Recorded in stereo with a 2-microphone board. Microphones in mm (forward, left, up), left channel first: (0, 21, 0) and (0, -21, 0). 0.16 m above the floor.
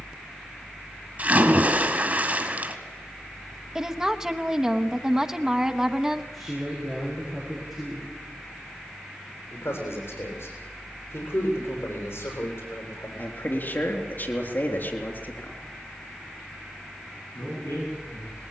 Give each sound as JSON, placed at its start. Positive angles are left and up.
{"t": 1.2, "sound": "a splash", "side_deg": -40, "distance_m": 1.9}
{"t": 3.8, "sound": "a woman speaking", "side_deg": -15, "distance_m": 1.0}
{"t": 6.3, "sound": "a woman speaking", "side_deg": 0, "distance_m": 6.5}
{"t": 9.5, "sound": "a man speaking", "side_deg": 70, "distance_m": 7.5}
{"t": 13.2, "sound": "a man speaking", "side_deg": 50, "distance_m": 3.0}
{"t": 17.4, "sound": "a man speaking", "side_deg": 80, "distance_m": 9.5}